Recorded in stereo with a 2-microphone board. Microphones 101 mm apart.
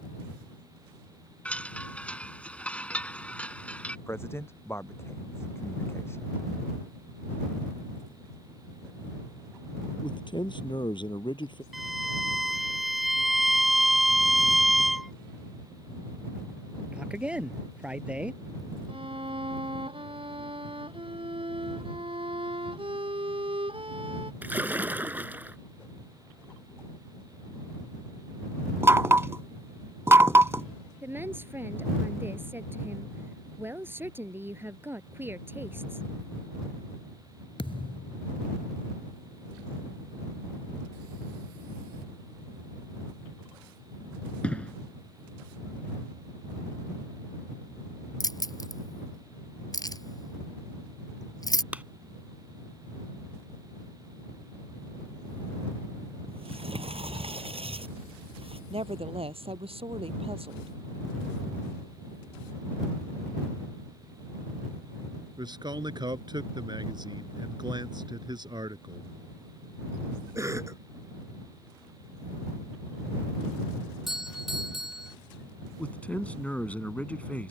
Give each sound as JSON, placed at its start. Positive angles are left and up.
{"t": 1.4, "sound": "a chime", "side_deg": 15}
{"t": 4.1, "sound": "a man speaking", "side_deg": 25}
{"t": 10.0, "sound": "a man speaking", "side_deg": 55}
{"t": 11.7, "sound": "a violin", "side_deg": 0}
{"t": 16.9, "sound": "a man speaking", "side_deg": -10}
{"t": 18.9, "sound": "a violin", "side_deg": -60}
{"t": 24.4, "sound": "a splash", "side_deg": -20}
{"t": 28.8, "sound": "knocking", "side_deg": -25}
{"t": 31.0, "sound": "a woman speaking", "side_deg": -20}
{"t": 37.6, "sound": "a thud", "side_deg": 65}
{"t": 44.4, "sound": "an explosion", "side_deg": 15}
{"t": 48.2, "sound": "keys jangling", "side_deg": 40}
{"t": 51.7, "sound": "a clap", "side_deg": -15}
{"t": 56.3, "sound": "a sliding door", "side_deg": -70}
{"t": 58.7, "sound": "a woman speaking", "side_deg": -70}
{"t": 65.4, "sound": "a man speaking", "side_deg": -45}
{"t": 70.3, "sound": "a cough", "side_deg": -30}
{"t": 74.1, "sound": "a doorbell", "side_deg": 0}
{"t": 75.8, "sound": "a man speaking", "side_deg": 15}